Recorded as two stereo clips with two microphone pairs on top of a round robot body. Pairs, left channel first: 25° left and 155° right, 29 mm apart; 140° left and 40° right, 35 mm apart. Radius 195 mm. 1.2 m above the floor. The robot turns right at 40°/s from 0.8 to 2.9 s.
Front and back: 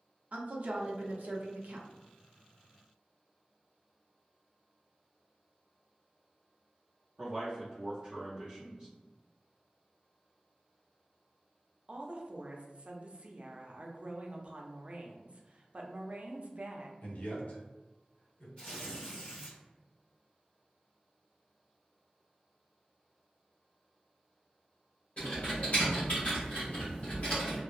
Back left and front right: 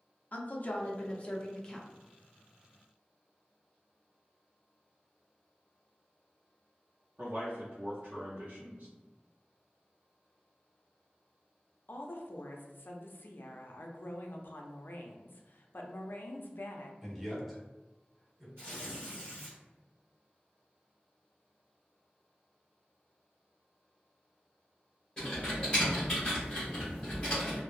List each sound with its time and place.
0.3 s a woman speaking: 175° left, 0.7 m; by 1.9 s 140° right, 0.7 m
7.2 s a man speaking: 80° right, 0.7 m
11.9 s a woman speaking: 155° left, 0.5 m
17.0 s a man speaking: 50° left, 1.1 m
18.6 s tearing paper: 40° right, 1.5 m
25.2 s typing on a keyboard: 65° left, 0.6 m